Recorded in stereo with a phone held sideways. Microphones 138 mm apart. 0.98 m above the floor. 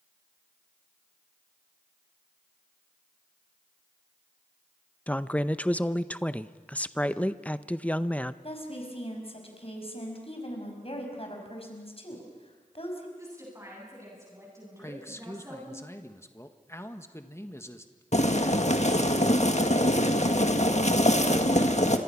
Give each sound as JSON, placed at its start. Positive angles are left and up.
{"t": 5.1, "sound": "a woman speaking", "side_deg": 10, "distance_m": 0.5}
{"t": 8.4, "sound": "a woman speaking", "side_deg": 45, "distance_m": 5.0}
{"t": 13.2, "sound": "a woman speaking", "side_deg": -20, "distance_m": 9.5}
{"t": 14.8, "sound": "a man speaking", "side_deg": 20, "distance_m": 1.4}
{"t": 18.1, "sound": "boiling", "side_deg": 55, "distance_m": 1.5}